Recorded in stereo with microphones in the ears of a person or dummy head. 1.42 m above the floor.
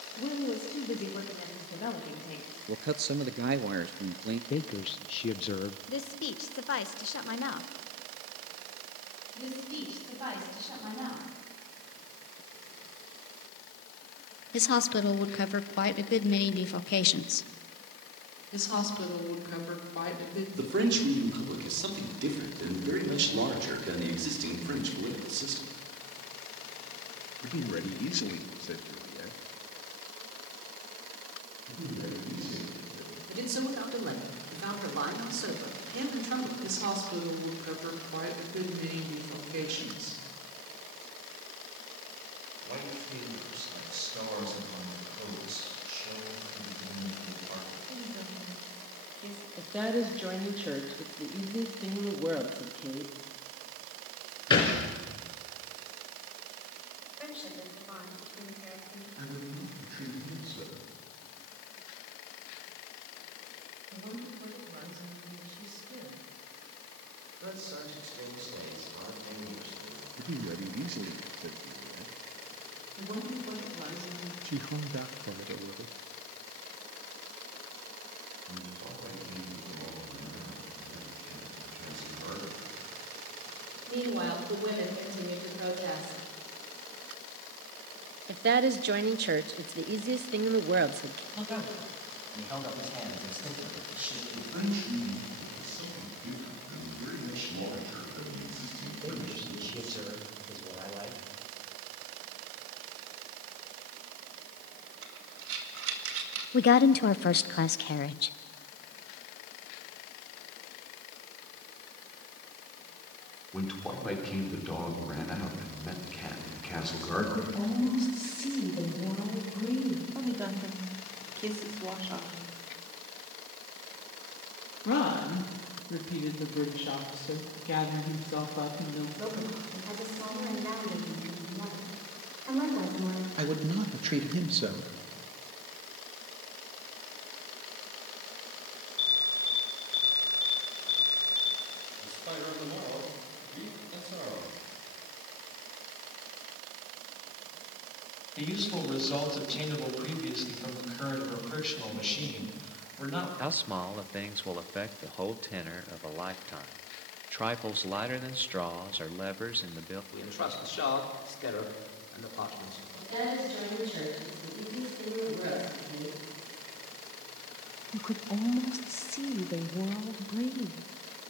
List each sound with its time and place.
0.2 s a woman speaking: 45° left (ahead or behind), 2.5 m
2.7 s a man speaking: 55° right (ahead or behind), 0.6 m
4.5 s a man speaking: 35° left (ahead or behind), 0.6 m
5.9 s a woman speaking: 85° left, 1.1 m
9.3 s a woman speaking: 20° right (ahead or behind), 9.5 m
14.5 s a woman speaking: 60° left (ahead or behind), 1.1 m
18.5 s a woman speaking: 80° left, 4.5 m
20.5 s a man speaking: 70° right (ahead or behind), 4 m
27.4 s a man speaking: 70° left (ahead or behind), 1.8 m
31.7 s a man speaking: 60° right (ahead or behind), 8 m
33.3 s a man speaking: 85° right, 3.5 m
36.6 s a woman speaking: 65° right (ahead or behind), 3.5 m
42.6 s a man speaking: 60° right (ahead or behind), 7 m
47.9 s a woman speaking: 45° right (ahead or behind), 3 m
49.6 s a woman speaking: 10° right (ahead or behind), 1.8 m
54.5 s a thud: 30° left (ahead or behind), 5.5 m
57.2 s a woman speaking: 5° right (ahead or behind), 6.5 m
59.2 s a man speaking: 55° right (ahead or behind), 9 m
63.9 s a woman speaking: 50° right (ahead or behind), 6.5 m
67.4 s a man speaking: 75° right (ahead or behind), 6 m
70.2 s a man speaking: 65° right (ahead or behind), 1.4 m
73.0 s a woman speaking: 40° right (ahead or behind), 3.5 m
74.4 s a man speaking: 75° right (ahead or behind), 0.9 m
78.5 s a man speaking: 80° right, 7 m
83.9 s a woman speaking: 75° right (ahead or behind), 5 m
88.3 s a woman speaking: 55° right (ahead or behind), 0.9 m
91.3 s a man speaking: 10° right (ahead or behind), 10 m
94.3 s a man speaking: 80° right, 8.5 m
99.0 s a man speaking: 25° right (ahead or behind), 5.5 m
105.0 s breathing: 85° right, 2.5 m
106.5 s a woman speaking: 60° left (ahead or behind), 0.7 m
113.5 s a man speaking: 5° left (ahead or behind), 4.5 m
117.2 s a woman speaking: 15° left (ahead or behind), 8.5 m
120.2 s a woman speaking: 15° right (ahead or behind), 3 m
124.8 s a woman speaking: 65° left (ahead or behind), 2 m
129.2 s a woman speaking: 15° right (ahead or behind), 6 m
133.4 s a man speaking: 35° right (ahead or behind), 2 m
139.0 s an alarm: 70° left (ahead or behind), 3 m
142.0 s a man speaking: 45° right (ahead or behind), 6.5 m
148.4 s a man speaking: centre (ahead or behind), 9 m
153.4 s a man speaking: 10° right (ahead or behind), 0.9 m
160.1 s a man speaking: 80° left, 4 m
162.9 s a woman speaking: 50° right (ahead or behind), 9.5 m
167.9 s a woman speaking: 15° left (ahead or behind), 1.3 m